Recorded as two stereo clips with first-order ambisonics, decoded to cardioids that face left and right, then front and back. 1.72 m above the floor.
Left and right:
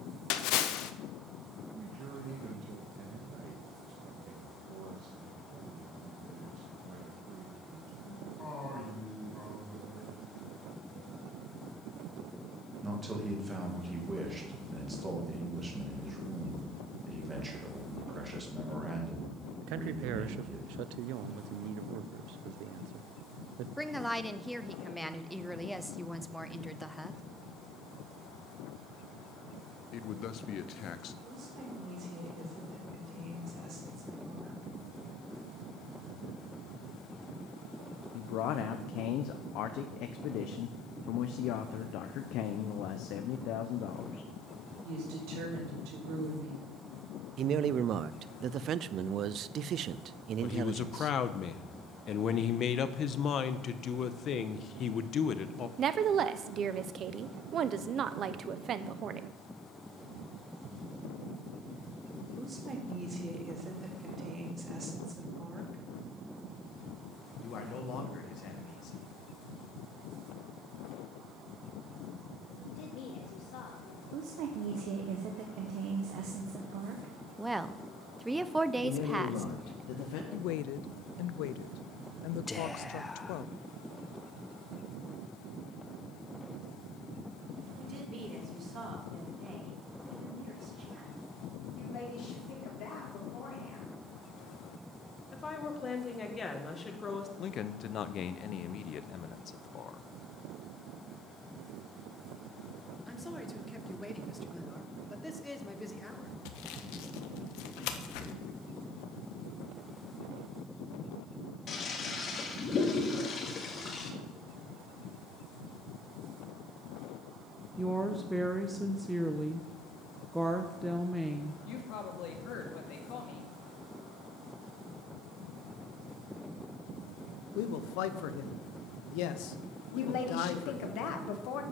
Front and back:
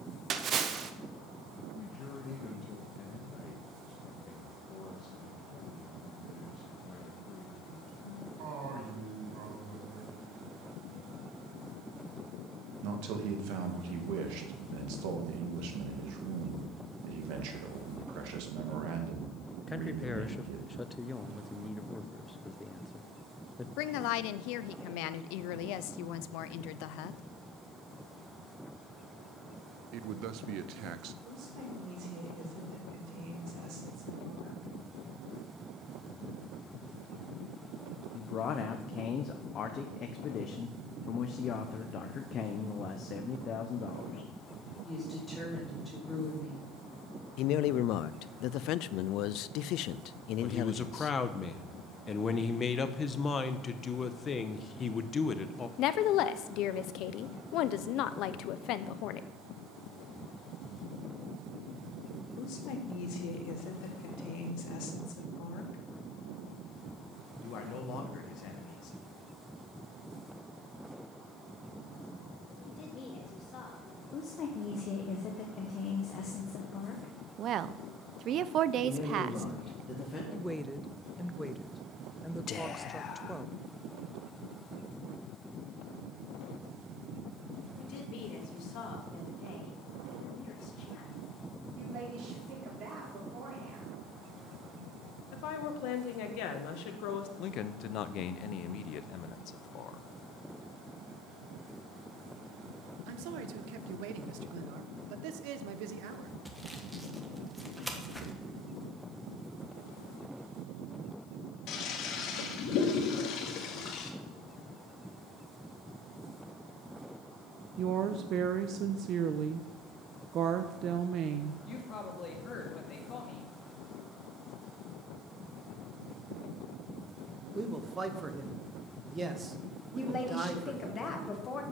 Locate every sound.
0.3 s a splash: 120° left, 1.0 m
1.7 s a man speaking: 50° right, 1.3 m
8.0 s a man speaking: 170° left, 6 m
12.8 s a man speaking: 165° right, 2.5 m
19.6 s a man speaking: 75° right, 0.7 m
23.8 s a woman speaking: straight ahead, 0.6 m
29.9 s a man speaking: 140° left, 0.8 m
31.2 s a woman speaking: 140° right, 4.5 m
38.1 s a man speaking: 55° left, 0.9 m
44.8 s a woman speaking: 80° right, 5 m
47.4 s a man speaking: 35° right, 0.5 m
50.4 s a man speaking: 50° left, 0.8 m
55.8 s a woman speaking: 35° right, 0.8 m
62.4 s a woman speaking: 20° right, 2.5 m
67.4 s a man speaking: 40° left, 2 m
72.6 s a woman speaking: 60° left, 2 m
74.1 s a woman speaking: 55° right, 1.4 m
77.4 s a woman speaking: 165° right, 0.5 m
78.8 s a man speaking: 80° left, 1.7 m
80.3 s a woman speaking: 90° left, 0.5 m
82.5 s whispering: 10° left, 0.6 m
87.8 s a woman speaking: 35° right, 3 m
91.8 s a woman speaking: 135° left, 4.5 m
95.3 s a woman speaking: 15° left, 1.8 m
97.4 s a man speaking: 35° left, 0.7 m
103.1 s a man speaking: straight behind, 1.3 m
106.5 s sawing: 90° left, 1.4 m
111.7 s a toilet flushing: 30° left, 1.7 m
117.8 s a woman speaking: 170° right, 0.7 m
121.7 s a woman speaking: 55° left, 2.5 m
127.5 s a man speaking: 105° left, 1.0 m
130.0 s a woman speaking: 60° left, 1.5 m